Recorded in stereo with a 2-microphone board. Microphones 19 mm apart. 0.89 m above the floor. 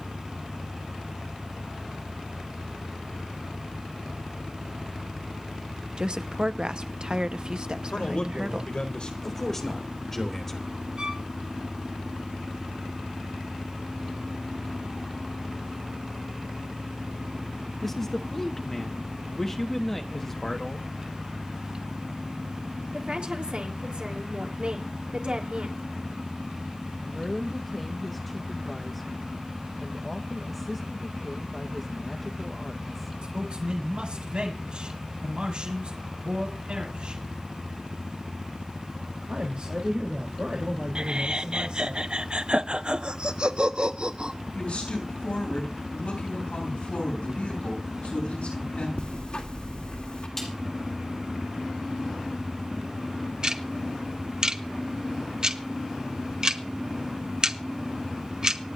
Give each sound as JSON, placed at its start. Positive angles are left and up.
{"t": 6.0, "sound": "a woman speaking", "side_deg": -55, "distance_m": 0.9}
{"t": 7.9, "sound": "a man speaking", "side_deg": 50, "distance_m": 3.5}
{"t": 9.2, "sound": "a man speaking", "side_deg": 15, "distance_m": 3.0}
{"t": 11.0, "sound": "a violin", "side_deg": -40, "distance_m": 3.0}
{"t": 17.8, "sound": "a man speaking", "side_deg": 15, "distance_m": 1.1}
{"t": 22.9, "sound": "a woman speaking", "side_deg": -70, "distance_m": 3.0}
{"t": 27.0, "sound": "a woman speaking", "side_deg": -5, "distance_m": 1.0}
{"t": 33.2, "sound": "a man speaking", "side_deg": -60, "distance_m": 9.5}
{"t": 39.3, "sound": "a man speaking", "side_deg": -75, "distance_m": 3.0}
{"t": 41.0, "sound": "laughter", "side_deg": -50, "distance_m": 1.0}
{"t": 44.5, "sound": "a woman speaking", "side_deg": 75, "distance_m": 9.5}
{"t": 49.0, "sound": "ticking", "side_deg": 65, "distance_m": 2.5}
{"t": 50.4, "sound": "a snare drum", "side_deg": 20, "distance_m": 5.0}
{"t": 53.4, "sound": "ticking", "side_deg": -40, "distance_m": 1.0}